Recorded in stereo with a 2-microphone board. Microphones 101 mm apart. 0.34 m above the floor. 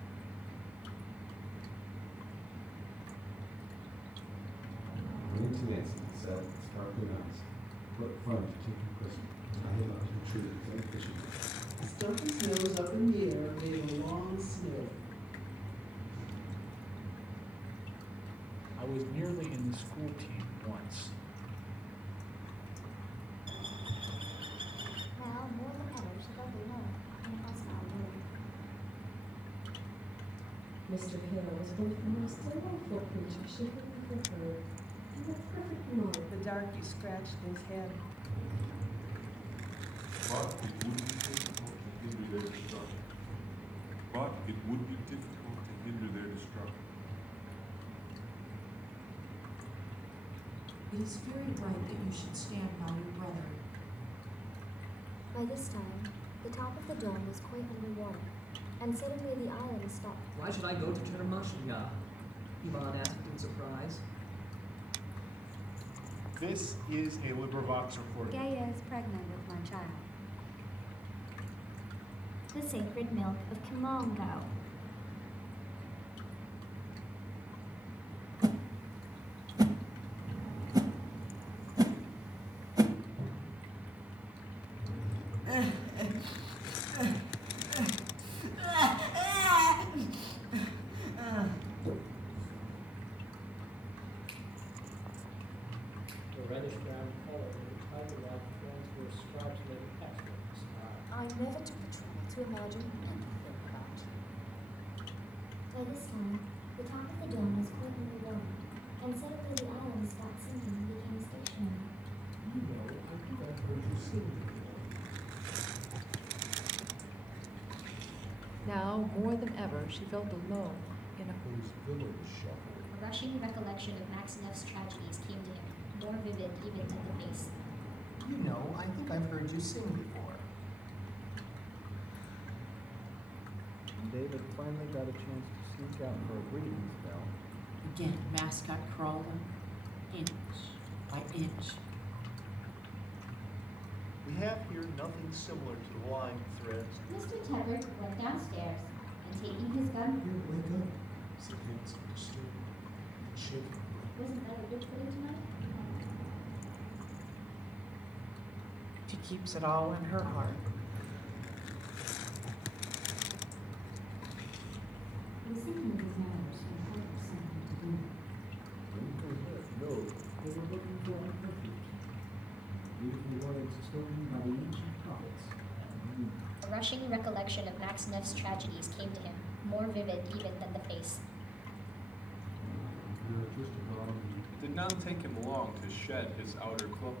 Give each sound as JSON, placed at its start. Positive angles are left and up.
{"t": 5.3, "sound": "a man speaking", "side_deg": -60, "distance_m": 2.5}
{"t": 11.8, "sound": "a woman speaking", "side_deg": -75, "distance_m": 7.5}
{"t": 18.8, "sound": "a man speaking", "side_deg": -10, "distance_m": 1.5}
{"t": 23.5, "sound": "a bird", "side_deg": -60, "distance_m": 0.9}
{"t": 25.2, "sound": "a woman speaking", "side_deg": 25, "distance_m": 1.6}
{"t": 30.9, "sound": "a woman speaking", "side_deg": -50, "distance_m": 5.5}
{"t": 36.3, "sound": "a woman speaking", "side_deg": 15, "distance_m": 2.0}
{"t": 40.3, "sound": "a man speaking", "side_deg": -40, "distance_m": 2.5}
{"t": 44.1, "sound": "a man speaking", "side_deg": -25, "distance_m": 2.0}
{"t": 50.9, "sound": "a woman speaking", "side_deg": -45, "distance_m": 3.0}
{"t": 55.3, "sound": "a woman speaking", "side_deg": 30, "distance_m": 1.4}
{"t": 60.4, "sound": "a man speaking", "side_deg": -35, "distance_m": 3.5}
{"t": 66.4, "sound": "a man speaking", "side_deg": -55, "distance_m": 1.7}
{"t": 68.3, "sound": "a woman speaking", "side_deg": -5, "distance_m": 1.7}
{"t": 72.5, "sound": "a woman speaking", "side_deg": 5, "distance_m": 1.4}
{"t": 78.4, "sound": "a whoosh", "side_deg": -40, "distance_m": 0.8}
{"t": 83.2, "sound": "a cupboard door", "side_deg": -80, "distance_m": 6.5}
{"t": 85.5, "sound": "crying", "side_deg": -55, "distance_m": 2.0}
{"t": 91.8, "sound": "a finger snap", "side_deg": -70, "distance_m": 5.5}
{"t": 96.3, "sound": "a man speaking", "side_deg": -55, "distance_m": 6.0}
{"t": 101.1, "sound": "a woman speaking", "side_deg": 35, "distance_m": 1.5}
{"t": 105.7, "sound": "a woman speaking", "side_deg": -85, "distance_m": 8.0}
{"t": 112.4, "sound": "a man speaking", "side_deg": -80, "distance_m": 6.5}
{"t": 118.7, "sound": "a woman speaking", "side_deg": -5, "distance_m": 0.8}
{"t": 121.4, "sound": "a man speaking", "side_deg": -35, "distance_m": 1.6}
{"t": 122.9, "sound": "a woman speaking", "side_deg": -55, "distance_m": 3.0}
{"t": 128.2, "sound": "a man speaking", "side_deg": 40, "distance_m": 1.8}
{"t": 133.9, "sound": "a man speaking", "side_deg": -20, "distance_m": 1.0}
{"t": 137.8, "sound": "a woman speaking", "side_deg": -60, "distance_m": 1.8}
{"t": 144.2, "sound": "a man speaking", "side_deg": 15, "distance_m": 1.4}
{"t": 147.1, "sound": "a woman speaking", "side_deg": -80, "distance_m": 8.5}
{"t": 150.2, "sound": "a man speaking", "side_deg": -45, "distance_m": 4.0}
{"t": 154.2, "sound": "a woman speaking", "side_deg": -70, "distance_m": 5.5}
{"t": 159.1, "sound": "a woman speaking", "side_deg": -45, "distance_m": 1.1}
{"t": 165.4, "sound": "a woman speaking", "side_deg": -60, "distance_m": 2.5}
{"t": 168.8, "sound": "a man speaking", "side_deg": -40, "distance_m": 1.9}
{"t": 170.4, "sound": "a man speaking", "side_deg": -60, "distance_m": 4.0}
{"t": 176.6, "sound": "a woman speaking", "side_deg": -50, "distance_m": 1.6}
{"t": 183.2, "sound": "a man speaking", "side_deg": -60, "distance_m": 3.0}
{"t": 184.5, "sound": "a man speaking", "side_deg": 15, "distance_m": 1.5}